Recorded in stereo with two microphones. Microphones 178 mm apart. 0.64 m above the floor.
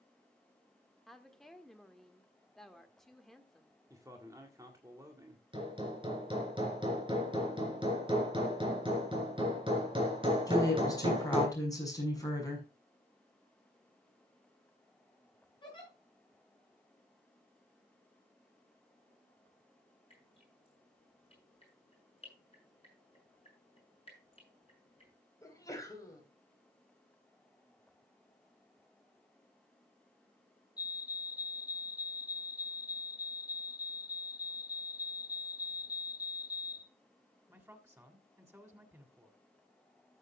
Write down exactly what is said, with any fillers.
Have a care, Nimorine. Thou art too handsome. He felt an unaccountable loathing. Juliet was too proud to insist any further. My frock's on, and so is my pinafore.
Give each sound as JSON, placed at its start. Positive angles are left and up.
{"t": 1.1, "sound": "a woman speaking", "side_deg": 0, "distance_m": 1.4}
{"t": 3.9, "sound": "a man speaking", "side_deg": -20, "distance_m": 2.0}
{"t": 5.5, "sound": "hammering", "side_deg": -30, "distance_m": 3.5}
{"t": 10.5, "sound": "a woman speaking", "side_deg": 20, "distance_m": 7.0}
{"t": 15.6, "sound": "a giggle", "side_deg": 25, "distance_m": 7.5}
{"t": 20.1, "sound": "dripping", "side_deg": 35, "distance_m": 7.0}
{"t": 25.4, "sound": "a sneeze", "side_deg": 20, "distance_m": 4.0}
{"t": 30.8, "sound": "a fire alarm", "side_deg": 60, "distance_m": 4.0}
{"t": 37.5, "sound": "a man speaking", "side_deg": -15, "distance_m": 2.5}